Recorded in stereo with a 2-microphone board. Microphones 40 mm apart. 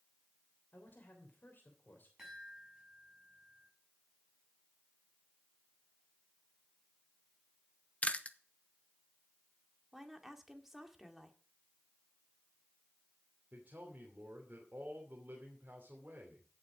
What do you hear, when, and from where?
0.7 s a woman speaking: 55° left (ahead or behind), 3.5 m
2.2 s a chime: 15° right (ahead or behind), 6.5 m
8.0 s chewing: 35° left (ahead or behind), 0.8 m
9.9 s a woman speaking: 10° right (ahead or behind), 2 m
13.5 s a man speaking: 45° right (ahead or behind), 2.5 m